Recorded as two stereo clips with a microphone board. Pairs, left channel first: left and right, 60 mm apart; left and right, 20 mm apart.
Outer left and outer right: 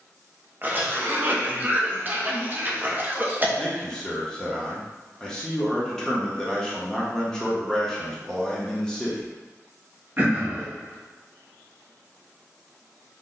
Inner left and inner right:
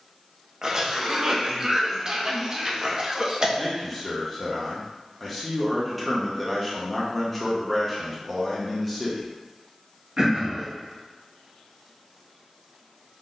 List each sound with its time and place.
0.6 s a cough: 35° right (ahead or behind), 0.6 m
3.6 s a man speaking: 10° left (ahead or behind), 0.7 m
10.2 s throat clearing: 30° right (ahead or behind), 0.8 m